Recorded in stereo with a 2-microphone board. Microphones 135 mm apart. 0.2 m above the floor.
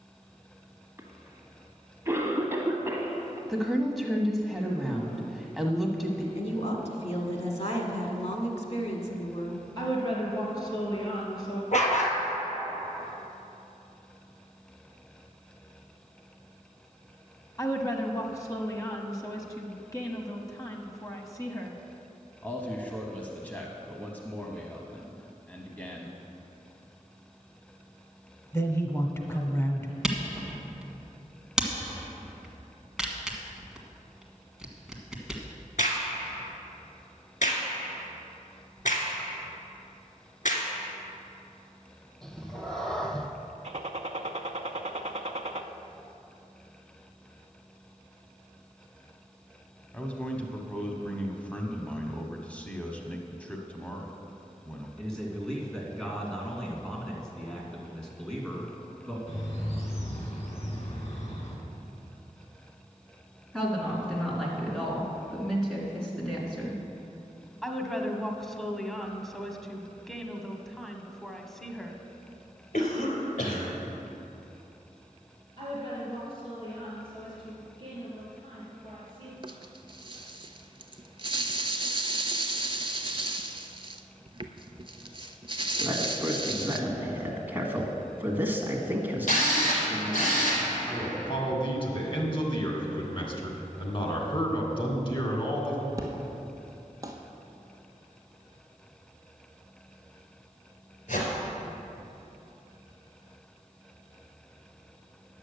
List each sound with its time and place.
1.0 s a cough: 20° right (ahead or behind), 1.5 m
3.5 s a woman speaking: centre (ahead or behind), 1.2 m
6.3 s a woman speaking: 50° left (ahead or behind), 1.7 m
9.8 s a woman speaking: 30° left (ahead or behind), 3 m
11.7 s a dog barking: 60° left (ahead or behind), 1.9 m
17.6 s a woman speaking: 25° left (ahead or behind), 1.0 m
22.4 s a man speaking: 10° left (ahead or behind), 1.0 m
28.5 s a man speaking: 20° left (ahead or behind), 1.2 m
30.0 s a camera shutter: 5° right (ahead or behind), 1.6 m
35.8 s a crack: 65° left (ahead or behind), 2 m
42.2 s a cat meowing: 5° left (ahead or behind), 1.1 m
43.6 s a gunshot: 55° right (ahead or behind), 0.6 m
49.9 s a man speaking: 10° left (ahead or behind), 1.1 m
55.0 s a man speaking: 5° left (ahead or behind), 2.5 m
59.3 s a bird: 50° left (ahead or behind), 2 m
63.5 s a woman speaking: 5° left (ahead or behind), 3 m
67.6 s a woman speaking: centre (ahead or behind), 1.0 m
72.7 s a cough: 75° left (ahead or behind), 3.5 m
75.6 s a woman speaking: 35° left (ahead or behind), 4 m
79.4 s a rattle: 40° right (ahead or behind), 0.6 m
85.8 s a man speaking: 15° right (ahead or behind), 1.7 m
89.3 s a drill: 80° left, 4 m
90.9 s a man speaking: 40° left (ahead or behind), 2 m
96.0 s an explosion: 25° right (ahead or behind), 1.3 m
101.1 s a whoosh: 70° left (ahead or behind), 3.5 m